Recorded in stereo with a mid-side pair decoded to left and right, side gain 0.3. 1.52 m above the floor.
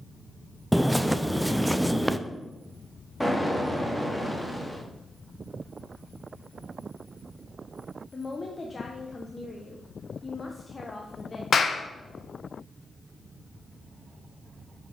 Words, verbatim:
The moment the dragon comes near you, you must tear off the veil.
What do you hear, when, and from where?
0.7 s a bird: 10° right, 0.6 m
3.2 s an explosion: straight ahead, 2 m
8.1 s a woman speaking: 35° left, 1.1 m
11.5 s a clap: 60° left, 1.0 m